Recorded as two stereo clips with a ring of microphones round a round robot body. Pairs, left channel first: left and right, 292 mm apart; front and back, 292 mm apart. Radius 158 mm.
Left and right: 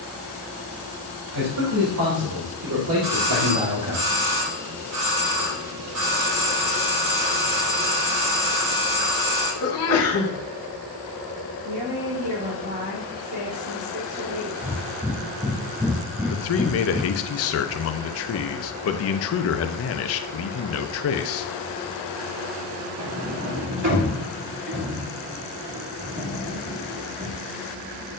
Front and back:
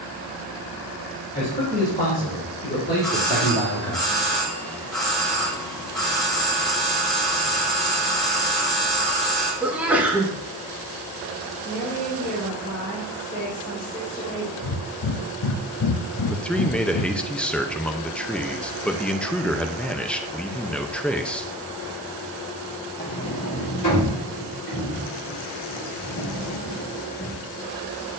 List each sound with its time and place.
1.3 s a man speaking: 75° right, 3.5 m; by 4.0 s 50° right, 1.1 m
3.0 s a doorbell: 90° right, 2 m
9.6 s a sneeze: 95° left, 1.2 m
11.7 s a woman speaking: 70° right, 2.5 m
14.6 s breathing: 5° right, 0.7 m
16.3 s a man speaking: 85° left, 0.6 m
23.0 s a sliding door: 45° right, 2 m